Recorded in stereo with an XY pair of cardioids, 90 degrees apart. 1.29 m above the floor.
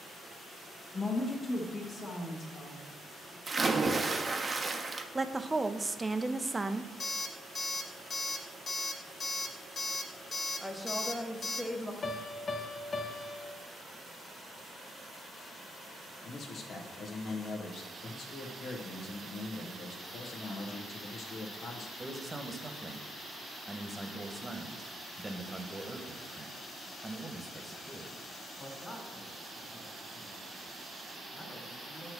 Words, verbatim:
A moment or two of deep silence followed. Let the whole stand in the sun. I saw that I had stayed long. In this respect, as in many others, the history of Puritanism in England bears a close analogy to the history of France. There was a sound of scuffling, and inside door slammed, then the front door opened, and a woman's face appeared.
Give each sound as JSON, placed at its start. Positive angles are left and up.
{"t": 0.9, "sound": "a woman speaking", "azimuth_deg": 25, "distance_m": 1.8}
{"t": 3.5, "sound": "a splash", "azimuth_deg": -30, "distance_m": 0.8}
{"t": 5.2, "sound": "a woman speaking", "azimuth_deg": -20, "distance_m": 0.6}
{"t": 7.0, "sound": "an alarm clock", "azimuth_deg": 45, "distance_m": 1.4}
{"t": 10.6, "sound": "a woman speaking", "azimuth_deg": 5, "distance_m": 1.5}
{"t": 12.0, "sound": "a piano", "azimuth_deg": 40, "distance_m": 0.8}
{"t": 16.2, "sound": "a man speaking", "azimuth_deg": 70, "distance_m": 1.4}
{"t": 22.0, "sound": "a man speaking", "azimuth_deg": -20, "distance_m": 1.3}
{"t": 28.6, "sound": "a man speaking", "azimuth_deg": 25, "distance_m": 2.5}